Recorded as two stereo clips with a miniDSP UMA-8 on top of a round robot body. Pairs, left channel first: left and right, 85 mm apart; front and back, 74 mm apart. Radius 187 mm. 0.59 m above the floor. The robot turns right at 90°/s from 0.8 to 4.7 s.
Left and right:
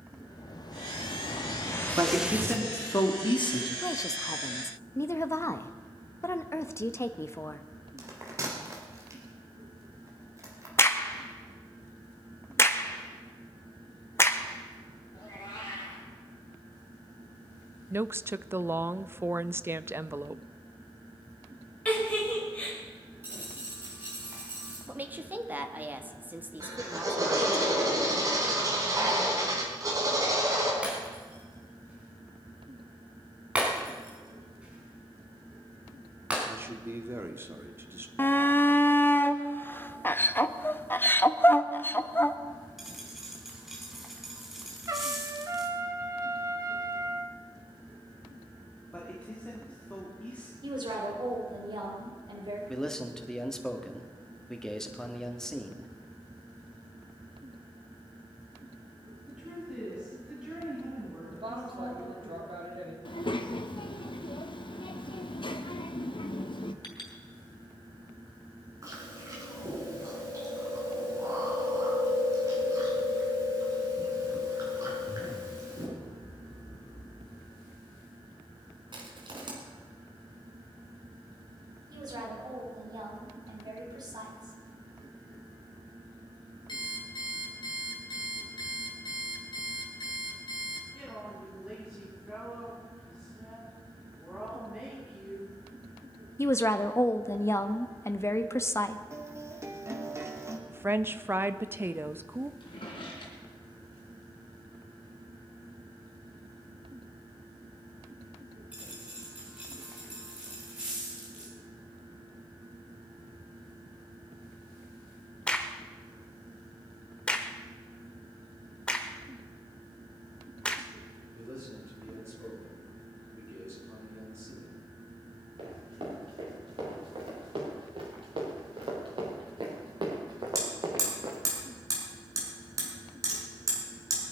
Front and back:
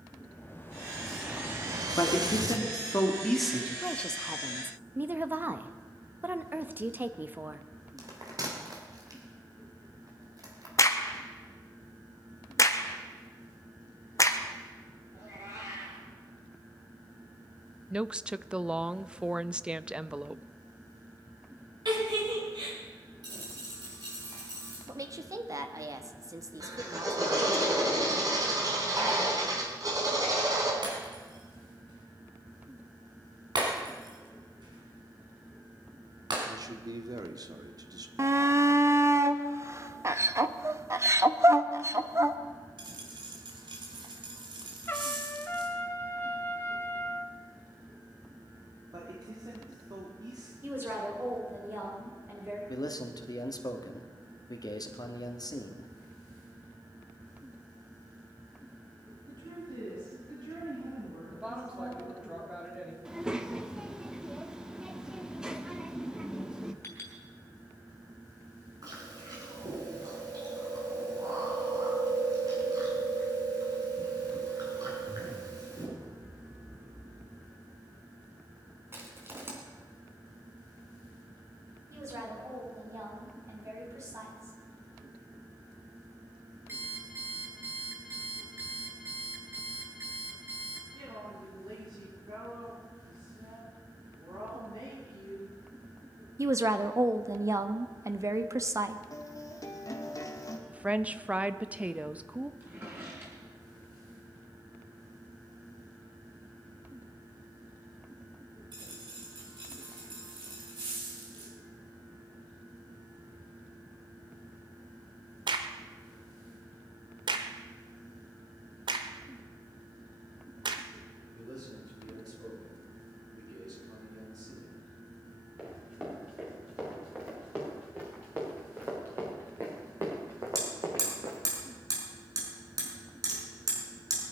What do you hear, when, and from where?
0.2 s an explosion: 60° left, 1.4 m; by 2.7 s 135° right, 1.4 m
2.0 s a man speaking: 45° right, 2.0 m; by 3.7 s 115° left, 2.0 m
3.8 s a woman speaking: 50° left, 1.1 m; by 7.7 s 130° left, 1.1 m
8.0 s a bell: 145° right, 3 m
10.8 s a crack: 35° left, 1.3 m
15.1 s a cat meowing: 130° left, 6 m
17.9 s a woman speaking: 115° right, 0.6 m
21.9 s a giggle: 165° left, 4 m
23.2 s a dropped coin: 155° right, 6 m
24.9 s a woman speaking: 155° right, 1.8 m
26.6 s a drill: 140° right, 3.5 m
30.8 s breaking glass: 170° right, 4 m
36.5 s a man speaking: 155° right, 1.5 m
38.2 s a shout: 145° left, 1.1 m
42.8 s a dropped coin: straight behind, 0.7 m
44.9 s a trumpet: 55° right, 1.8 m
48.9 s a man speaking: 160° left, 2.5 m
50.6 s a woman speaking: 120° right, 3 m
52.7 s a man speaking: 5° left, 2.0 m
59.3 s a woman speaking: 170° right, 6.5 m
61.3 s a woman speaking: 105° right, 5 m
63.0 s a child speaking: 100° left, 1.4 m
66.8 s a clink: 55° left, 3 m
68.8 s chewing: 145° right, 6 m
74.9 s a zipper: 130° left, 2.5 m
78.9 s crushing: 120° right, 3.5 m
81.9 s a woman speaking: 130° right, 6 m
86.7 s an alarm clock: 120° left, 5.5 m
90.9 s a woman speaking: 170° right, 6 m
96.4 s a woman speaking: 140° left, 0.9 m
99.1 s a guitar: 35° right, 2 m
100.7 s a woman speaking: 125° right, 0.9 m
102.6 s a drawer: 120° left, 3.5 m
108.7 s a dropped coin: 165° right, 4.5 m
115.5 s a crack: 170° left, 0.7 m
121.3 s a man speaking: 150° right, 8.5 m
125.6 s running footsteps: 110° right, 9.5 m; by 131.4 s 145° right, 3 m
130.6 s hammering: 140° right, 4 m